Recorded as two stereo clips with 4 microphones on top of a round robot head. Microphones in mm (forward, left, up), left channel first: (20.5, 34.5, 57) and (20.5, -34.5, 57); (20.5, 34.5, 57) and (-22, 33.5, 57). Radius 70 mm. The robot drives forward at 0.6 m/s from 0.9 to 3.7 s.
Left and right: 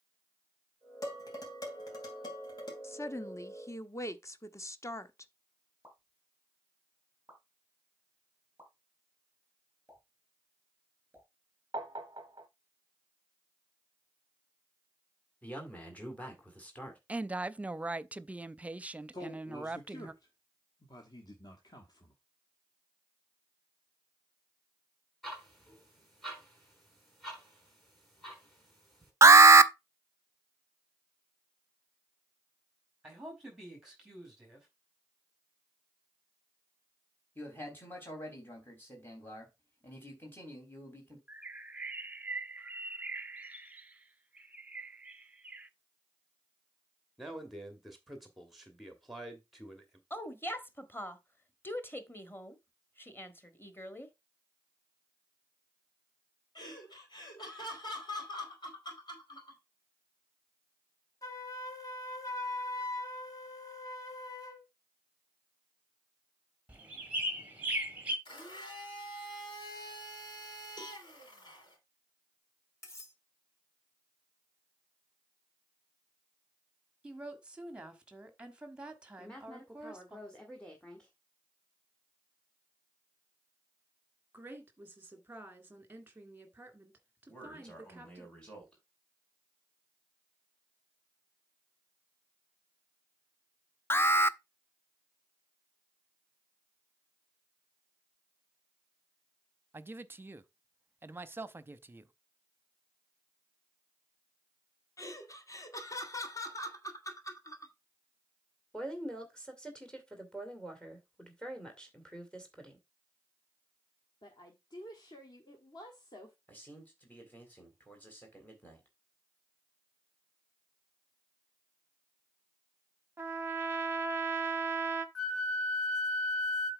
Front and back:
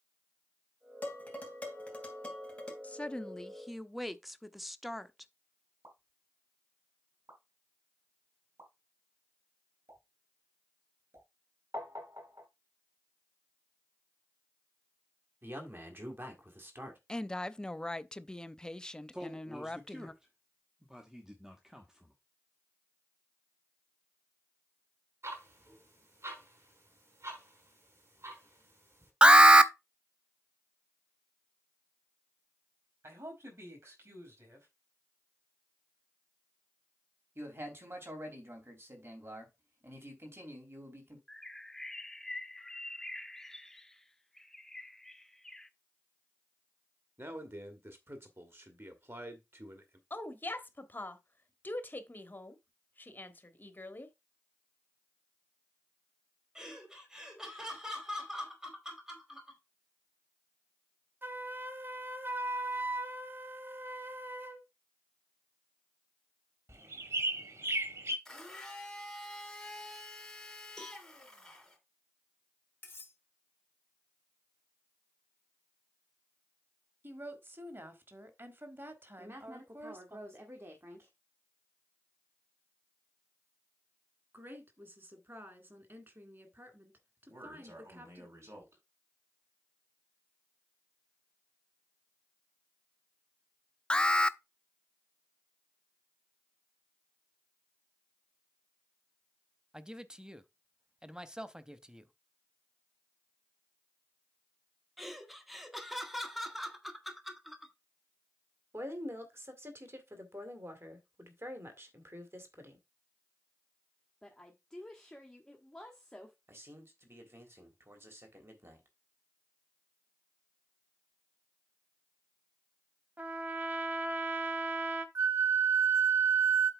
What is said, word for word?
Suddenly he awakes with a start. The young man drew back with a start. And I've no right to be impatient Tom and interrupting her. But he did not count for him. I hope to be excused if... You have had too much already, drunkard, said Danglars, and if you continue, you will be... Con Now and then, this principle should be applied to an... Oh, yes, Papa. Do take me home, she answered eagerly. He wrote soon after, and from that time, Your mathematical our power grows every day, Frank. Great was his surprise on entering the apartment to Words find the captain. Words are only a result. I give it to you, and myself I give to you. Boiling milk substituted for the boiling water would very much improve this pudding. But I do assure you it was so... I seemed to be advancing towards the second midnight.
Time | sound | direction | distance
1.0 | dishes clattering | 50° left | 3.5 m
2.8 | a woman speaking | 50° left | 1.0 m
5.8 | a pop | 160° right | 2.5 m
11.7 | tapping | 145° right | 0.8 m
15.4 | a man speaking | 160° left | 2.5 m
17.1 | a woman speaking | 50° right | 0.6 m
19.1 | a man speaking | 105° left | 1.4 m
25.2 | ticking | 175° left | 5 m
29.2 | an alarm | 120° right | 0.6 m
33.0 | a man speaking | 170° right | 4.5 m
37.4 | a man speaking | 155° left | 3.5 m
41.3 | a bird | 65° right | 0.8 m
47.2 | a man speaking | straight behind | 1.3 m
50.1 | a woman speaking | 35° left | 1.6 m
56.5 | laughter | 105° left | 3.5 m
61.2 | a flute | 140° left | 1.0 m
66.7 | a bird | 160° right | 1.4 m
68.2 | a blender | 80° left | 3.5 m
70.8 | a cowbell | 75° left | 2.5 m
72.8 | cutlery clinking | 40° left | 2.5 m
77.0 | a woman speaking | 165° right | 1.6 m
79.2 | a woman speaking | 170° left | 1.4 m
84.3 | a woman speaking | 150° right | 2 m
87.3 | a man speaking | 170° left | 4.5 m
93.9 | an alarm | 60° left | 0.6 m
99.7 | a man speaking | 120° right | 0.7 m
105.0 | laughter | 95° left | 1.7 m
108.7 | a woman speaking | 170° left | 2.5 m
114.2 | a woman speaking | 75° left | 1.5 m
116.5 | a man speaking | 160° left | 3.5 m
123.2 | a trumpet | 140° right | 0.9 m
125.2 | a flute | 175° left | 0.7 m